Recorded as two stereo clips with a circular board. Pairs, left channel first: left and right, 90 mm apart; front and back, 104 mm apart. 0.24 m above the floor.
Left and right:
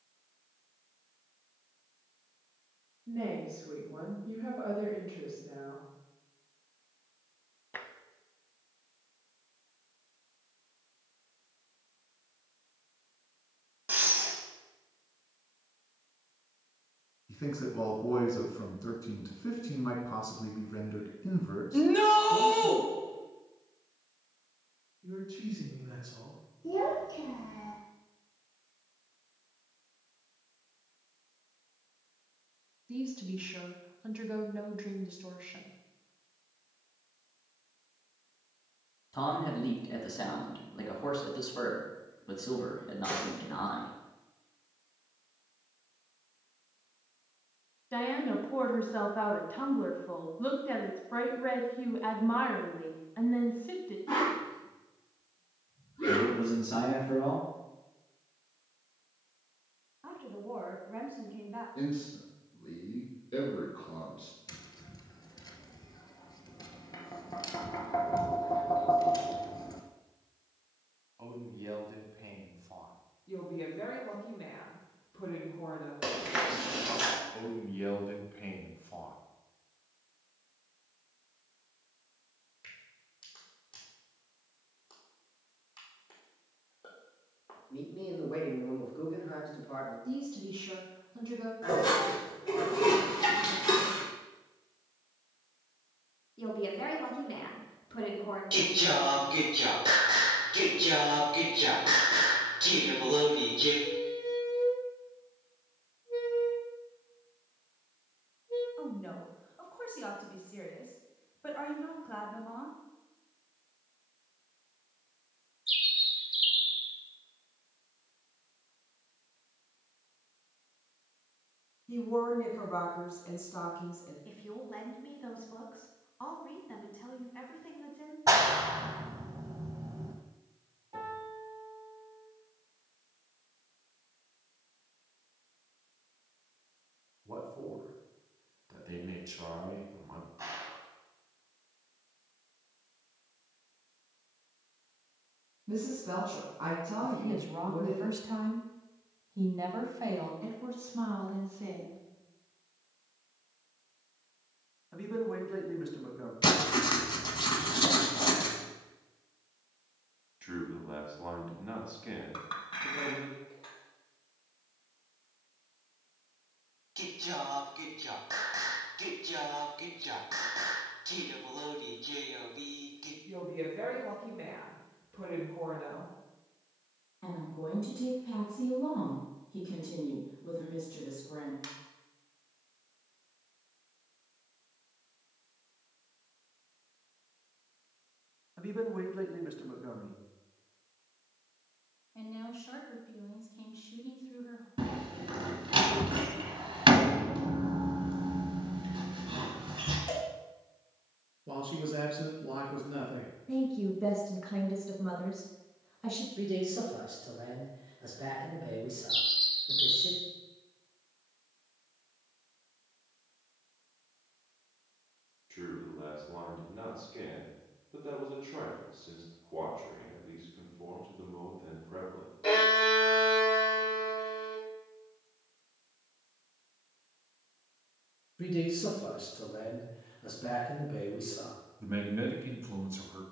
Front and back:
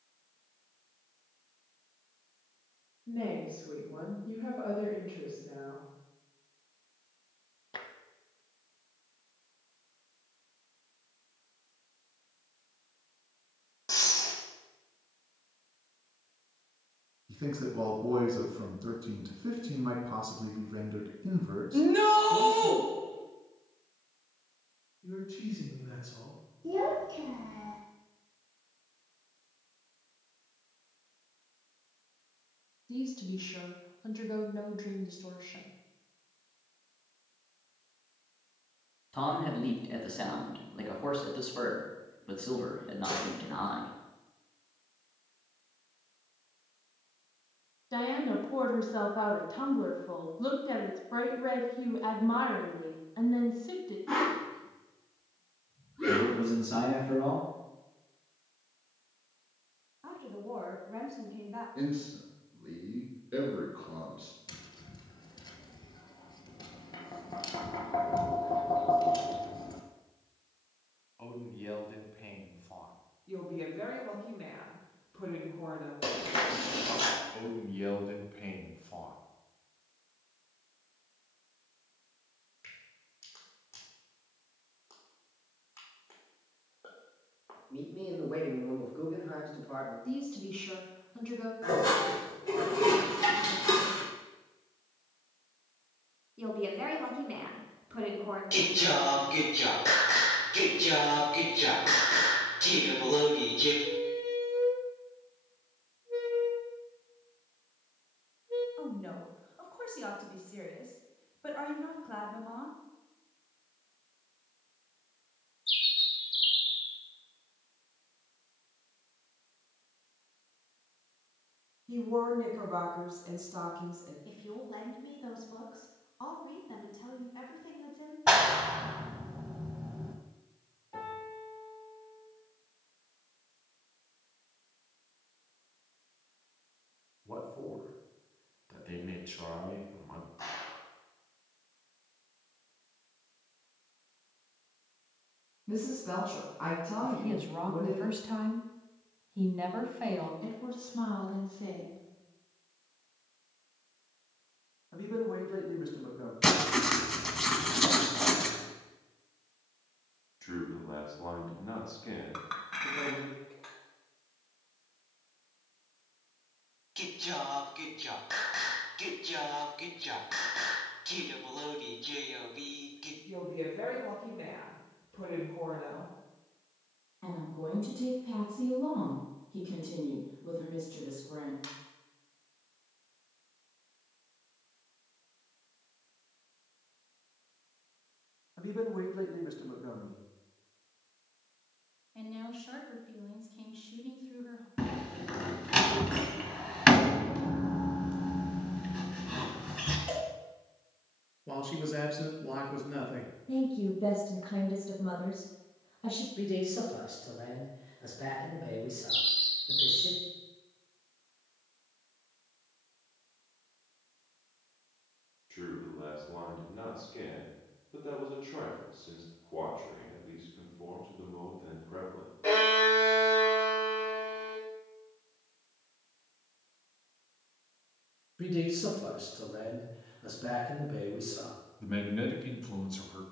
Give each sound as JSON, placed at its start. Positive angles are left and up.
{"t": 3.1, "sound": "a woman speaking", "azimuth_deg": -40, "distance_m": 3.5}
{"t": 7.7, "sound": "tapping", "azimuth_deg": 25, "distance_m": 0.6}
{"t": 13.9, "sound": "breathing", "azimuth_deg": -30, "distance_m": 0.8}
{"t": 17.3, "sound": "a man speaking", "azimuth_deg": 135, "distance_m": 2.0}
{"t": 21.7, "sound": "a shout", "azimuth_deg": 145, "distance_m": 1.0}
{"t": 25.0, "sound": "a man speaking", "azimuth_deg": -55, "distance_m": 2.0}
{"t": 26.6, "sound": "a child speaking", "azimuth_deg": 130, "distance_m": 3.0}
{"t": 32.9, "sound": "a woman speaking", "azimuth_deg": -15, "distance_m": 1.4}
{"t": 39.1, "sound": "a man speaking", "azimuth_deg": 75, "distance_m": 1.8}
{"t": 43.0, "sound": "a gunshot", "azimuth_deg": 20, "distance_m": 1.8}
{"t": 47.9, "sound": "a woman speaking", "azimuth_deg": 30, "distance_m": 1.4}
{"t": 54.1, "sound": "a whoosh", "azimuth_deg": 85, "distance_m": 3.5}
{"t": 56.1, "sound": "a man speaking", "azimuth_deg": 55, "distance_m": 2.5}
{"t": 60.0, "sound": "a woman speaking", "azimuth_deg": -140, "distance_m": 1.3}
{"t": 61.8, "sound": "a man speaking", "azimuth_deg": 105, "distance_m": 3.0}
{"t": 64.5, "sound": "tapping", "azimuth_deg": 45, "distance_m": 0.8}
{"t": 71.2, "sound": "a man speaking", "azimuth_deg": -65, "distance_m": 1.3}
{"t": 73.3, "sound": "a woman speaking", "azimuth_deg": 85, "distance_m": 2.5}
{"t": 76.0, "sound": "chewing", "azimuth_deg": -10, "distance_m": 3.0}
{"t": 77.3, "sound": "a man speaking", "azimuth_deg": 55, "distance_m": 1.3}
{"t": 82.6, "sound": "a crack", "azimuth_deg": 65, "distance_m": 3.0}
{"t": 87.7, "sound": "a man speaking", "azimuth_deg": 75, "distance_m": 3.0}
{"t": 90.0, "sound": "a woman speaking", "azimuth_deg": -80, "distance_m": 2.5}
{"t": 91.6, "sound": "dishes clattering", "azimuth_deg": 55, "distance_m": 2.5}
{"t": 96.4, "sound": "a woman speaking", "azimuth_deg": 105, "distance_m": 2.0}
{"t": 98.5, "sound": "singing", "azimuth_deg": -60, "distance_m": 3.0}
{"t": 103.8, "sound": "a squeak", "azimuth_deg": 125, "distance_m": 1.4}
{"t": 108.8, "sound": "a woman speaking", "azimuth_deg": 55, "distance_m": 1.5}
{"t": 115.7, "sound": "a bird", "azimuth_deg": -5, "distance_m": 1.1}
{"t": 121.9, "sound": "a woman speaking", "azimuth_deg": 135, "distance_m": 2.5}
{"t": 124.2, "sound": "a woman speaking", "azimuth_deg": 20, "distance_m": 1.7}
{"t": 128.3, "sound": "a clap", "azimuth_deg": -105, "distance_m": 1.4}
{"t": 130.9, "sound": "a piano", "azimuth_deg": -50, "distance_m": 4.0}
{"t": 137.2, "sound": "a man speaking", "azimuth_deg": -70, "distance_m": 1.8}
{"t": 140.4, "sound": "a gunshot", "azimuth_deg": -45, "distance_m": 1.5}
{"t": 145.7, "sound": "a woman speaking", "azimuth_deg": -75, "distance_m": 2.5}
{"t": 147.0, "sound": "a woman speaking", "azimuth_deg": -105, "distance_m": 1.2}
{"t": 150.4, "sound": "a woman speaking", "azimuth_deg": -35, "distance_m": 2.0}
{"t": 154.9, "sound": "a man speaking", "azimuth_deg": 0, "distance_m": 1.9}
{"t": 156.4, "sound": "writing", "azimuth_deg": 85, "distance_m": 0.8}
{"t": 160.4, "sound": "a man speaking", "azimuth_deg": -20, "distance_m": 1.6}
{"t": 162.3, "sound": "a clink", "azimuth_deg": 90, "distance_m": 1.2}
{"t": 167.0, "sound": "singing", "azimuth_deg": -95, "distance_m": 0.9}
{"t": 173.3, "sound": "a woman speaking", "azimuth_deg": -25, "distance_m": 4.0}
{"t": 177.2, "sound": "a woman speaking", "azimuth_deg": 60, "distance_m": 3.0}
{"t": 181.6, "sound": "a ringtone", "azimuth_deg": -45, "distance_m": 1.4}
{"t": 188.6, "sound": "a man speaking", "azimuth_deg": -20, "distance_m": 1.2}
{"t": 192.2, "sound": "a woman speaking", "azimuth_deg": 85, "distance_m": 1.7}
{"t": 194.8, "sound": "a door slam", "azimuth_deg": -85, "distance_m": 1.8}
{"t": 200.1, "sound": "a cowbell", "azimuth_deg": 100, "distance_m": 1.1}
{"t": 201.5, "sound": "a man speaking", "azimuth_deg": -80, "distance_m": 2.5}
{"t": 203.5, "sound": "a woman speaking", "azimuth_deg": 0, "distance_m": 2.5}
{"t": 206.4, "sound": "a man speaking", "azimuth_deg": -45, "distance_m": 4.0}
{"t": 209.1, "sound": "a bird", "azimuth_deg": 5, "distance_m": 2.0}
{"t": 215.5, "sound": "a man speaking", "azimuth_deg": -45, "distance_m": 3.5}
{"t": 222.4, "sound": "a violin", "azimuth_deg": 75, "distance_m": 3.5}
{"t": 228.4, "sound": "a man speaking", "azimuth_deg": 80, "distance_m": 2.5}
{"t": 231.8, "sound": "a man speaking", "azimuth_deg": -75, "distance_m": 1.0}